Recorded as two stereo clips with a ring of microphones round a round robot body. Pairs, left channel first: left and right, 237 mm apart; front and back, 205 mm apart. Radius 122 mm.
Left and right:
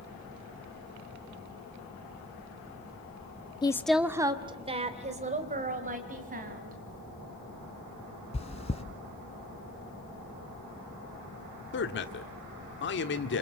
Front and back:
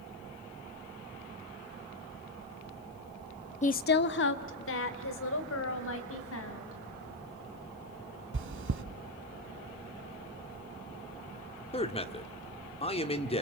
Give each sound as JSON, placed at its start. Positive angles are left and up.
{"t": 3.6, "sound": "a woman speaking", "azimuth_deg": 30, "distance_m": 0.8}
{"t": 8.3, "sound": "chewing", "azimuth_deg": 155, "distance_m": 1.4}
{"t": 11.7, "sound": "a man speaking", "azimuth_deg": 55, "distance_m": 1.6}